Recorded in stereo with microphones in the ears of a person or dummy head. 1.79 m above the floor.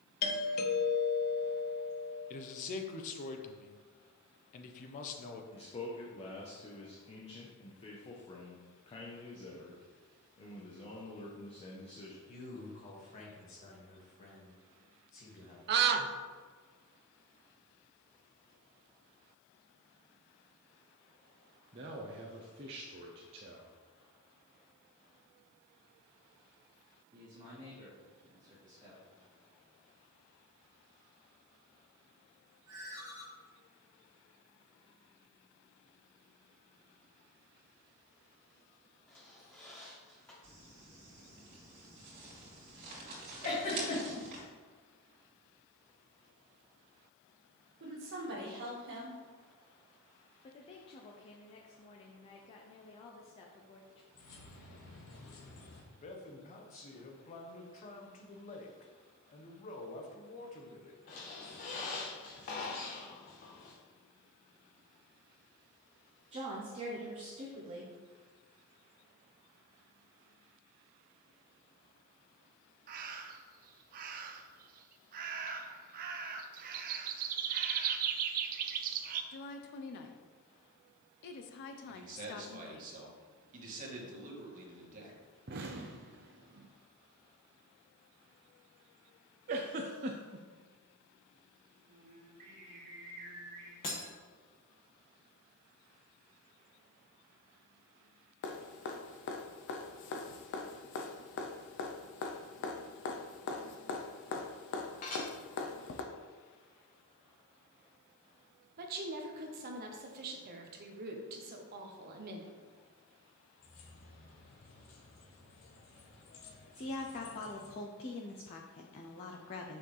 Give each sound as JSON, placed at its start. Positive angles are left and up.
{"t": 0.2, "sound": "a doorbell", "side_deg": 50, "distance_m": 1.2}
{"t": 2.3, "sound": "a man speaking", "side_deg": 40, "distance_m": 0.9}
{"t": 5.5, "sound": "a man speaking", "side_deg": 30, "distance_m": 0.9}
{"t": 12.3, "sound": "a man speaking", "side_deg": 35, "distance_m": 2.0}
{"t": 15.7, "sound": "a scream", "side_deg": -55, "distance_m": 0.7}
{"t": 21.7, "sound": "a man speaking", "side_deg": -25, "distance_m": 0.6}
{"t": 27.1, "sound": "a man speaking", "side_deg": -20, "distance_m": 2.5}
{"t": 32.7, "sound": "a ringtone", "side_deg": -20, "distance_m": 1.5}
{"t": 39.1, "sound": "a squeak", "side_deg": 5, "distance_m": 1.7}
{"t": 40.4, "sound": "crumpling", "side_deg": -55, "distance_m": 3.0}
{"t": 43.4, "sound": "a giggle", "side_deg": 35, "distance_m": 2.0}
{"t": 47.8, "sound": "a woman speaking", "side_deg": -60, "distance_m": 2.0}
{"t": 50.4, "sound": "a woman speaking", "side_deg": 30, "distance_m": 0.7}
{"t": 54.1, "sound": "keys jangling", "side_deg": 50, "distance_m": 1.5}
{"t": 55.9, "sound": "a man speaking", "side_deg": 35, "distance_m": 1.2}
{"t": 61.1, "sound": "a squeak", "side_deg": 30, "distance_m": 0.8}
{"t": 66.3, "sound": "a woman speaking", "side_deg": -25, "distance_m": 0.8}
{"t": 72.9, "sound": "a bird", "side_deg": -45, "distance_m": 0.6}
{"t": 79.3, "sound": "a woman speaking", "side_deg": 55, "distance_m": 0.7}
{"t": 81.9, "sound": "a man speaking", "side_deg": -45, "distance_m": 2.0}
{"t": 85.5, "sound": "an explosion", "side_deg": -40, "distance_m": 0.5}
{"t": 89.5, "sound": "a giggle", "side_deg": -30, "distance_m": 0.5}
{"t": 91.8, "sound": "singing", "side_deg": -50, "distance_m": 2.5}
{"t": 93.8, "sound": "breaking glass", "side_deg": 25, "distance_m": 0.9}
{"t": 98.4, "sound": "dripping", "side_deg": 55, "distance_m": 0.7}
{"t": 105.0, "sound": "dishes clattering", "side_deg": 25, "distance_m": 0.9}
{"t": 108.8, "sound": "a woman speaking", "side_deg": -50, "distance_m": 1.0}
{"t": 113.6, "sound": "keys jangling", "side_deg": 60, "distance_m": 1.6}
{"t": 116.7, "sound": "a woman speaking", "side_deg": 20, "distance_m": 0.6}